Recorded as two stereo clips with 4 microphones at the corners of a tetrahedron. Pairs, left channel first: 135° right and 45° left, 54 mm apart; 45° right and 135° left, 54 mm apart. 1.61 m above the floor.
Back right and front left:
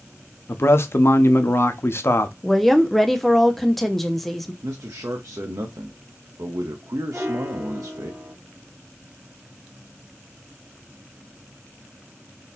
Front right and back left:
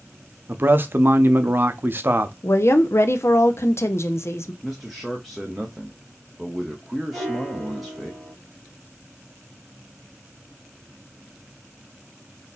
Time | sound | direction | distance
0.5 | a man speaking | 175° right | 0.6 m
2.4 | a woman speaking | 50° right | 0.6 m
4.6 | a man speaking | 50° left | 0.7 m
7.1 | a piano | 35° left | 1.5 m